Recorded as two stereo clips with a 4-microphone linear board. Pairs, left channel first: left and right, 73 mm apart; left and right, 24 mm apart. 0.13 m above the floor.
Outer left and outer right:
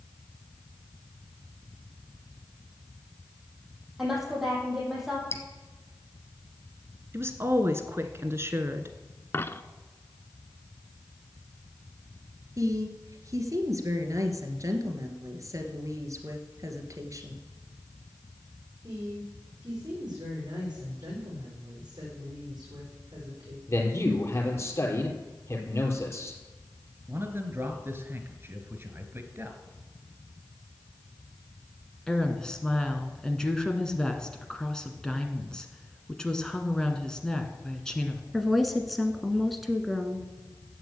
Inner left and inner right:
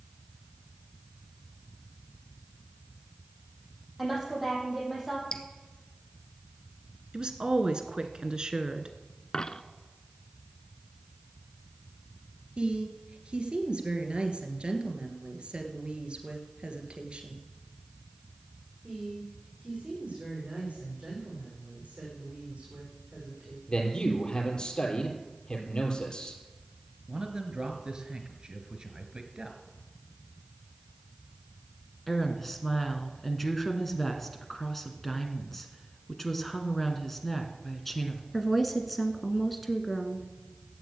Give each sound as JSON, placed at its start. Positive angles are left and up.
{"t": 4.0, "sound": "a woman speaking", "side_deg": -5, "distance_m": 6.0}
{"t": 5.3, "sound": "dripping", "side_deg": 35, "distance_m": 1.5}
{"t": 7.1, "sound": "a woman speaking", "side_deg": -35, "distance_m": 1.2}
{"t": 9.3, "sound": "a dropped coin", "side_deg": 30, "distance_m": 0.7}
{"t": 12.6, "sound": "a woman speaking", "side_deg": -45, "distance_m": 2.5}
{"t": 18.8, "sound": "a woman speaking", "side_deg": -60, "distance_m": 7.5}
{"t": 23.7, "sound": "a man speaking", "side_deg": 40, "distance_m": 3.5}
{"t": 27.1, "sound": "a man speaking", "side_deg": -30, "distance_m": 2.0}
{"t": 32.1, "sound": "a woman speaking", "side_deg": 10, "distance_m": 1.6}
{"t": 38.3, "sound": "a woman speaking", "side_deg": 0, "distance_m": 1.3}